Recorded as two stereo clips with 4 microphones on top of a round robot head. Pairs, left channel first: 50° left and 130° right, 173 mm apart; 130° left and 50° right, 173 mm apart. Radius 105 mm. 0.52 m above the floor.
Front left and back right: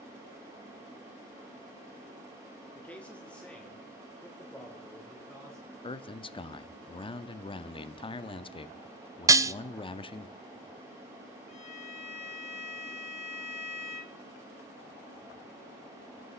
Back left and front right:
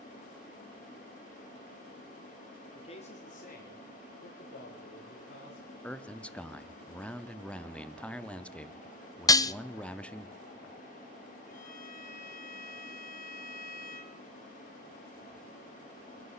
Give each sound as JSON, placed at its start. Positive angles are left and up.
{"t": 2.8, "sound": "a man speaking", "azimuth_deg": 120, "distance_m": 1.3}
{"t": 5.8, "sound": "a man speaking", "azimuth_deg": 55, "distance_m": 0.7}
{"t": 9.3, "sound": "dishes clattering", "azimuth_deg": 175, "distance_m": 0.5}
{"t": 11.5, "sound": "a violin", "azimuth_deg": 95, "distance_m": 2.5}